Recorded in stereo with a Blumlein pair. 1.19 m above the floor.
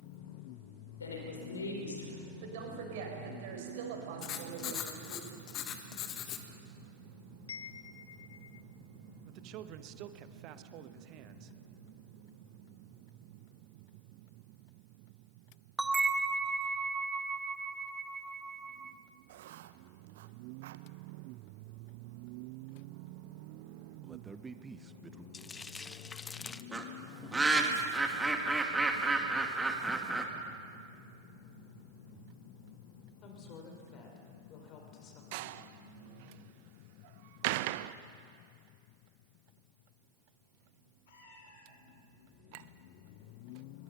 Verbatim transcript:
But don't forget that there's still a possibility. But the children still kept fast hold of his hands. Let there be peace between you. Some sort of bed will help to supplement.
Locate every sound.
1.0 s a woman speaking: 70° left, 4.5 m
2.4 s a woman speaking: 55° right, 5.5 m
4.2 s writing: 35° left, 1.5 m
7.5 s a chime: 65° left, 0.8 m
9.3 s a man speaking: 40° right, 1.0 m
15.8 s a bell: 5° right, 1.0 m
19.3 s writing: 55° right, 0.8 m
24.0 s a man speaking: 10° right, 0.5 m
25.3 s frying: 20° left, 0.7 m
26.7 s a bird: 5° right, 2.0 m
33.2 s a woman speaking: 35° left, 5 m
35.3 s a door slam: 50° right, 0.7 m
41.1 s a cat meowing: 55° left, 6 m
42.5 s a clink: 45° right, 0.8 m